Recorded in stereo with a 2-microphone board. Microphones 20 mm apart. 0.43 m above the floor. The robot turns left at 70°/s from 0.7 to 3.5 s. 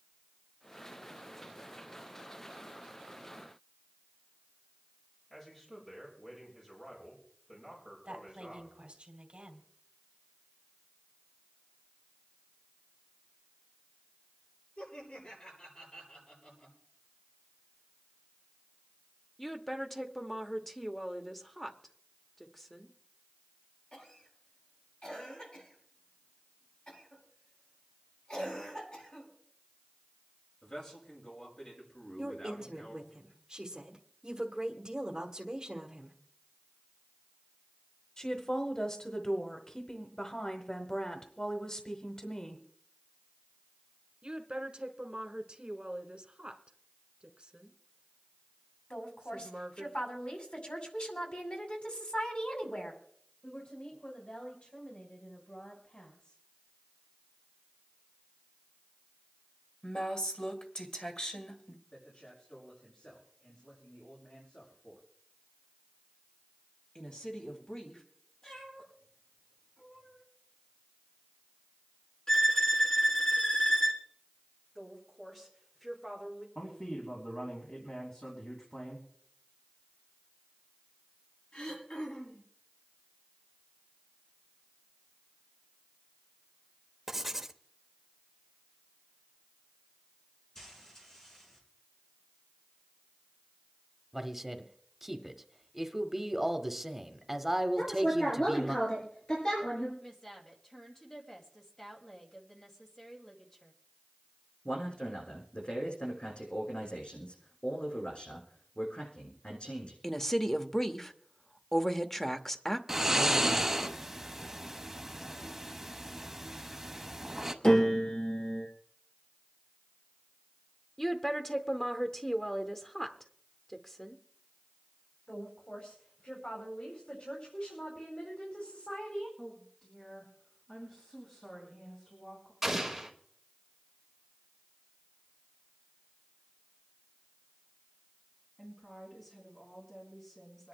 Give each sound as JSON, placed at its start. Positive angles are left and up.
{"t": 5.3, "sound": "a man speaking", "side_deg": 20, "distance_m": 9.5}
{"t": 8.1, "sound": "a woman speaking", "side_deg": -60, "distance_m": 2.5}
{"t": 14.8, "sound": "laughter", "side_deg": 75, "distance_m": 9.0}
{"t": 19.4, "sound": "a woman speaking", "side_deg": 15, "distance_m": 1.1}
{"t": 23.9, "sound": "a cough", "side_deg": 55, "distance_m": 10.0}
{"t": 30.6, "sound": "a man speaking", "side_deg": 45, "distance_m": 6.0}
{"t": 32.2, "sound": "a woman speaking", "side_deg": -30, "distance_m": 1.4}
{"t": 38.2, "sound": "a woman speaking", "side_deg": 35, "distance_m": 1.2}
{"t": 44.2, "sound": "a woman speaking", "side_deg": -50, "distance_m": 1.3}
{"t": 48.9, "sound": "a woman speaking", "side_deg": 75, "distance_m": 2.5}
{"t": 53.4, "sound": "a woman speaking", "side_deg": 65, "distance_m": 2.5}
{"t": 59.8, "sound": "a woman speaking", "side_deg": 55, "distance_m": 1.9}
{"t": 61.9, "sound": "a man speaking", "side_deg": 60, "distance_m": 6.0}
{"t": 67.0, "sound": "a woman speaking", "side_deg": 50, "distance_m": 3.0}
{"t": 68.4, "sound": "a cat meowing", "side_deg": 45, "distance_m": 8.0}
{"t": 72.3, "sound": "a violin", "side_deg": 40, "distance_m": 3.0}
{"t": 74.8, "sound": "a woman speaking", "side_deg": 25, "distance_m": 7.0}
{"t": 76.5, "sound": "a man speaking", "side_deg": 40, "distance_m": 4.0}
{"t": 81.5, "sound": "throat clearing", "side_deg": 65, "distance_m": 5.5}
{"t": 87.1, "sound": "writing", "side_deg": -10, "distance_m": 0.6}
{"t": 90.5, "sound": "frying", "side_deg": 30, "distance_m": 4.0}
{"t": 94.1, "sound": "a man speaking", "side_deg": -5, "distance_m": 0.8}
{"t": 97.8, "sound": "a woman speaking", "side_deg": 45, "distance_m": 6.5}
{"t": 100.0, "sound": "a woman speaking", "side_deg": 25, "distance_m": 3.0}
{"t": 104.7, "sound": "a man speaking", "side_deg": 60, "distance_m": 6.0}
{"t": 110.0, "sound": "a woman speaking", "side_deg": 25, "distance_m": 0.9}
{"t": 112.9, "sound": "snoring", "side_deg": -15, "distance_m": 0.9}
{"t": 117.6, "sound": "a piano", "side_deg": 55, "distance_m": 4.0}
{"t": 121.0, "sound": "a woman speaking", "side_deg": 25, "distance_m": 0.8}
{"t": 125.3, "sound": "a woman speaking", "side_deg": 75, "distance_m": 5.0}
{"t": 129.4, "sound": "a woman speaking", "side_deg": 30, "distance_m": 6.0}
{"t": 132.6, "sound": "an explosion", "side_deg": -5, "distance_m": 2.0}
{"t": 138.6, "sound": "a woman speaking", "side_deg": 20, "distance_m": 3.5}